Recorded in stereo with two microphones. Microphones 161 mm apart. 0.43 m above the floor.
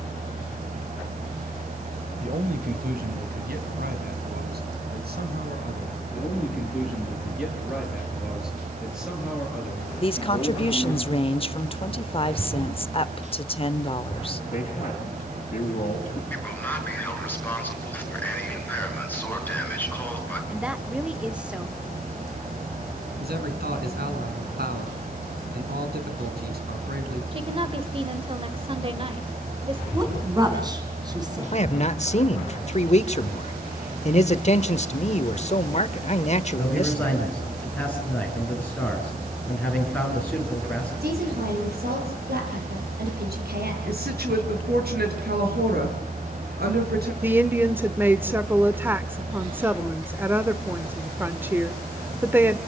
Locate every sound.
2.2 s a man speaking: 50° right (ahead or behind), 1.6 m; by 6.0 s 80° right, 5 m
6.1 s a man speaking: 5° right (ahead or behind), 9 m
10.0 s a woman speaking: 35° left (ahead or behind), 0.9 m
14.5 s a man speaking: 40° left (ahead or behind), 5 m
16.3 s a man speaking: 10° left (ahead or behind), 6 m
20.5 s a woman speaking: 5° right (ahead or behind), 1.1 m
23.2 s a man speaking: 80° right, 4 m
27.3 s a woman speaking: 35° right (ahead or behind), 1.5 m
29.9 s a woman speaking: 25° right (ahead or behind), 4.5 m
31.5 s a man speaking: 45° left (ahead or behind), 1.3 m
36.6 s a man speaking: 10° left (ahead or behind), 7.5 m
41.0 s a woman speaking: 80° right, 9 m
43.9 s a woman speaking: 80° right, 5.5 m
47.2 s a woman speaking: 15° right (ahead or behind), 0.9 m